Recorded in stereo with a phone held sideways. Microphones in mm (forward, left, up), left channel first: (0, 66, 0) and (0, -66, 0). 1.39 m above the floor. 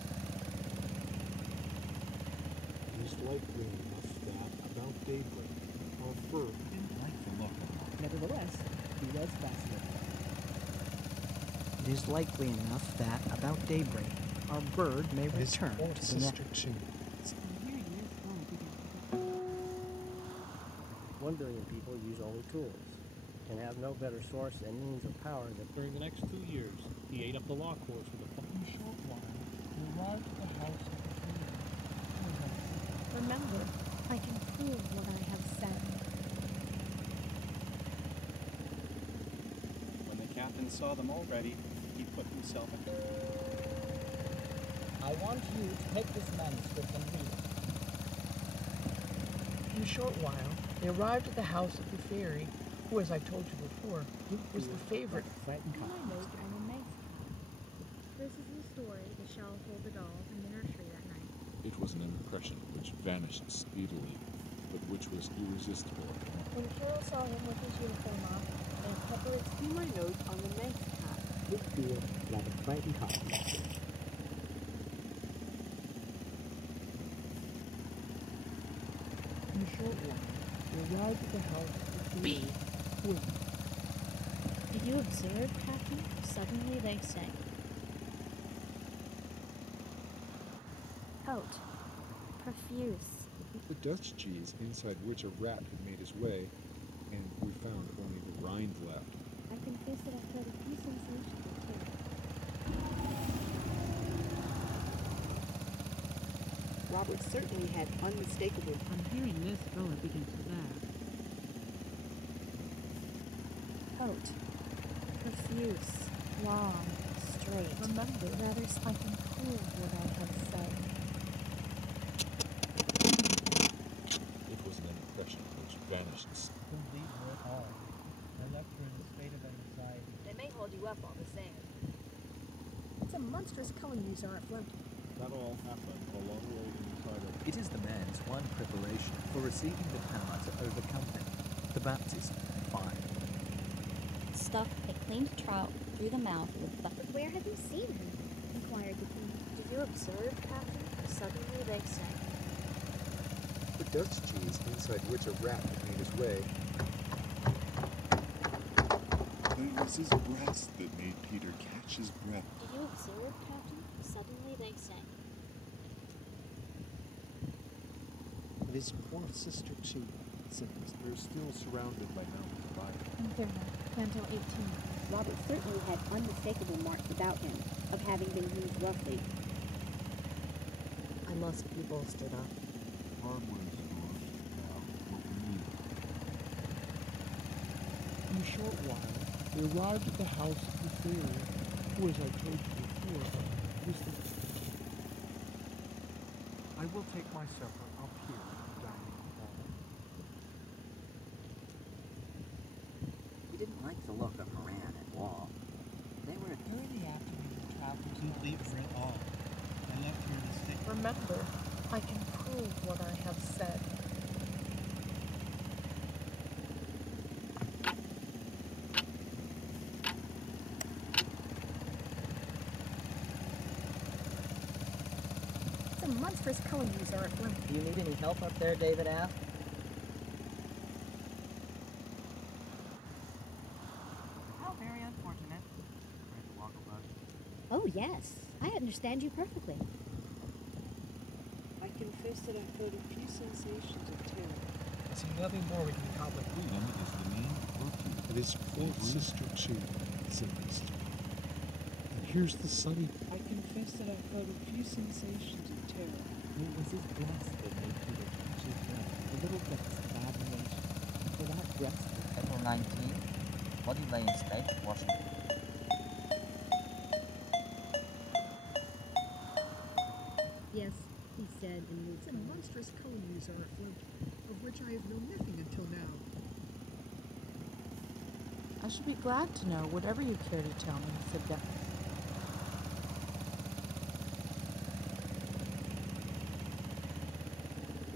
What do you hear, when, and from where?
2.9 s a man speaking: 55° right (ahead or behind)
6.6 s a man speaking: 75° left (ahead or behind)
8.0 s a man speaking: 55° right (ahead or behind)
11.8 s a man speaking: 5° left (ahead or behind)
15.3 s a man speaking: 85° left
17.4 s a woman speaking: 65° right (ahead or behind)
19.1 s a guitar: 5° left (ahead or behind)
21.2 s a man speaking: 20° right (ahead or behind)
25.8 s a man speaking: 60° right (ahead or behind)
28.5 s a woman speaking: 50° left (ahead or behind)
33.1 s a woman speaking: 75° right (ahead or behind)
40.1 s a man speaking: 70° left (ahead or behind)
42.9 s a clink: 80° right
45.0 s a man speaking: 45° right (ahead or behind)
49.7 s a woman speaking: 5° right (ahead or behind)
54.3 s a man speaking: 80° right
55.8 s a woman speaking: 65° right (ahead or behind)
58.2 s a woman speaking: 10° left (ahead or behind)
61.6 s a man speaking: 55° left (ahead or behind)
66.5 s a woman speaking: 50° right (ahead or behind)
69.6 s a woman speaking: 5° left (ahead or behind)
71.5 s a man speaking: 30° right (ahead or behind)
73.1 s a splash: 80° right
79.5 s a woman speaking: 85° left
82.2 s whispering: 5° right (ahead or behind)
84.7 s a woman speaking: 65° left (ahead or behind)
91.2 s a woman speaking: 10° right (ahead or behind)
93.7 s a man speaking: 55° right (ahead or behind)
99.5 s a woman speaking: 65° right (ahead or behind)
102.7 s a siren: 70° right (ahead or behind); by 105.4 s 80° right
106.9 s a woman speaking: 80° left
108.9 s a woman speaking: 5° right (ahead or behind)
114.0 s a woman speaking: 80° right
117.8 s a woman speaking: 40° right (ahead or behind)
122.2 s tape being pulled: 55° left (ahead or behind)
124.5 s a man speaking: 60° right (ahead or behind)
126.7 s a man speaking: 85° right
130.2 s a woman speaking: centre (ahead or behind)
133.1 s a man speaking: 35° left (ahead or behind)
135.2 s a man speaking: 45° right (ahead or behind)
137.4 s a man speaking: 20° left (ahead or behind)
144.3 s a woman speaking: 50° right (ahead or behind)
147.0 s a woman speaking: 80° left
149.6 s a woman speaking: 20° left (ahead or behind)
153.8 s a man speaking: 25° left (ahead or behind)
156.8 s running footsteps: 25° left (ahead or behind); by 160.6 s 30° left (ahead or behind)
159.6 s a man speaking: 75° right (ahead or behind)
162.6 s a woman speaking: 50° left (ahead or behind)
168.7 s a man speaking: 70° left (ahead or behind)
171.0 s a man speaking: 45° left (ahead or behind)
173.2 s a woman speaking: 30° right (ahead or behind)
175.1 s a woman speaking: 70° right (ahead or behind)
181.3 s a woman speaking: 30° left (ahead or behind)
183.2 s a man speaking: 45° left (ahead or behind)
188.3 s a woman speaking: 55° right (ahead or behind)
193.2 s an explosion: 55° right (ahead or behind)
196.8 s a man speaking: 15° left (ahead or behind)
203.5 s a man speaking: 25° right (ahead or behind)
206.7 s a woman speaking: 50° left (ahead or behind)
208.2 s a man speaking: 70° left (ahead or behind)
210.8 s a woman speaking: centre (ahead or behind)
217.6 s ticking: 10° left (ahead or behind)
220.8 s typing on a keyboard: 85° left
226.0 s a man speaking: 15° right (ahead or behind)
227.7 s a man speaking: 35° right (ahead or behind)
234.6 s a man speaking: 15° right (ahead or behind)
237.7 s a woman speaking: 75° left (ahead or behind)
241.8 s a woman speaking: 80° right
245.1 s a man speaking: centre (ahead or behind)
246.6 s a man speaking: 50° left (ahead or behind)
248.3 s a man speaking: 60° right (ahead or behind)
253.3 s a woman speaking: 65° right (ahead or behind)
256.6 s a man speaking: 45° right (ahead or behind)
262.4 s a man speaking: 30° left (ahead or behind)
264.3 s a ringtone: 55° left (ahead or behind)
270.7 s a woman speaking: 85° left
272.2 s a man speaking: 80° left
278.8 s a woman speaking: 35° right (ahead or behind)